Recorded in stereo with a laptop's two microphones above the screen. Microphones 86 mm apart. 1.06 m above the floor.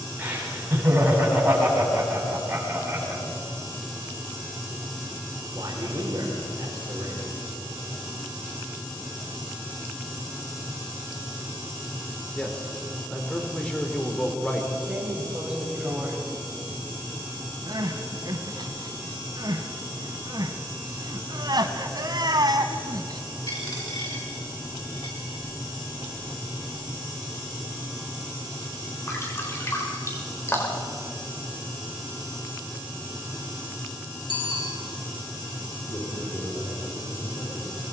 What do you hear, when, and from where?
0.2 s laughter: 20° right (ahead or behind), 8.5 m
5.5 s a man speaking: 40° right (ahead or behind), 4.5 m
12.3 s a man speaking: 10° left (ahead or behind), 4.5 m
14.9 s a drawer: 15° right (ahead or behind), 3.5 m
17.6 s crying: 55° right (ahead or behind), 1.5 m
23.5 s a dropped coin: 60° left (ahead or behind), 4 m
29.1 s dripping: 30° left (ahead or behind), 5 m
34.3 s a bicycle bell: 75° left (ahead or behind), 5.5 m
35.8 s a man speaking: 65° left (ahead or behind), 5 m